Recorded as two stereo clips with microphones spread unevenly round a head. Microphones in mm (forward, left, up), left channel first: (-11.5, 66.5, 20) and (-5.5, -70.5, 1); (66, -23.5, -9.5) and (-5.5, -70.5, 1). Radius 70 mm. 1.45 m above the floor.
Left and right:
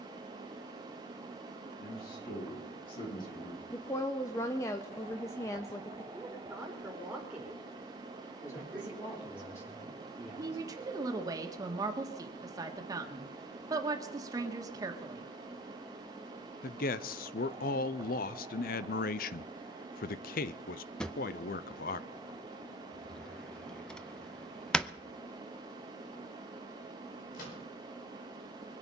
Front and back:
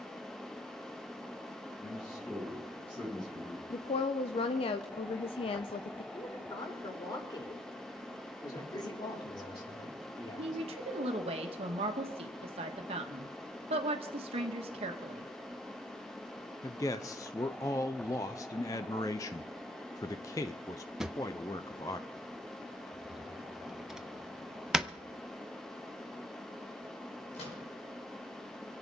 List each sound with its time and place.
1.8 s a man speaking: 115° left, 9.5 m
3.7 s a woman speaking: 20° left, 0.7 m
6.1 s a woman speaking: 5° right, 4.5 m
8.4 s a man speaking: 20° left, 5.5 m
10.4 s a woman speaking: 155° right, 1.6 m
16.6 s a man speaking: 85° left, 0.6 m
21.0 s a drawer: 155° left, 0.6 m
27.3 s a microwave: 60° left, 4.5 m